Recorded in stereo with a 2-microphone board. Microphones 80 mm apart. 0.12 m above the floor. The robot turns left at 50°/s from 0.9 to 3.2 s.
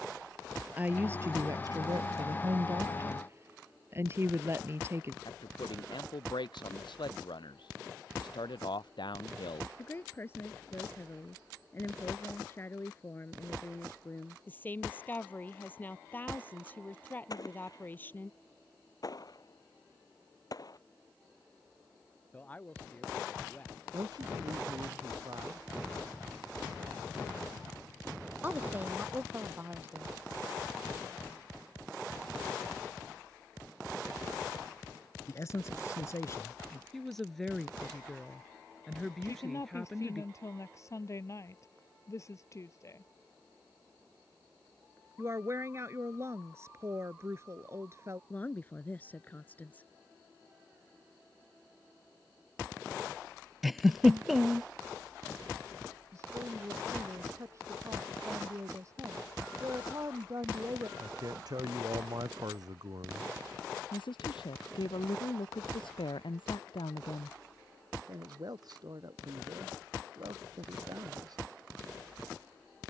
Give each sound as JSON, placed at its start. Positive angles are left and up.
{"t": 0.8, "sound": "a woman speaking", "azimuth_deg": -25}
{"t": 5.2, "sound": "a man speaking", "side_deg": 70}
{"t": 9.8, "sound": "a woman speaking", "side_deg": 30}
{"t": 14.5, "sound": "a woman speaking", "side_deg": 25}
{"t": 17.3, "sound": "an explosion", "side_deg": 50}
{"t": 22.3, "sound": "a man speaking", "side_deg": 20}
{"t": 23.9, "sound": "a man speaking", "side_deg": -55}
{"t": 28.4, "sound": "a woman speaking", "side_deg": -25}
{"t": 35.3, "sound": "a man speaking", "side_deg": 40}
{"t": 36.9, "sound": "a woman speaking", "side_deg": 5}
{"t": 39.2, "sound": "a woman speaking", "side_deg": 40}
{"t": 45.2, "sound": "a woman speaking", "side_deg": -35}
{"t": 48.3, "sound": "a woman speaking", "side_deg": 20}
{"t": 53.6, "sound": "a giggle", "side_deg": 0}
{"t": 56.1, "sound": "a woman speaking", "side_deg": -40}
{"t": 61.0, "sound": "a man speaking", "side_deg": -55}
{"t": 63.9, "sound": "a woman speaking", "side_deg": 80}
{"t": 68.1, "sound": "a man speaking", "side_deg": -55}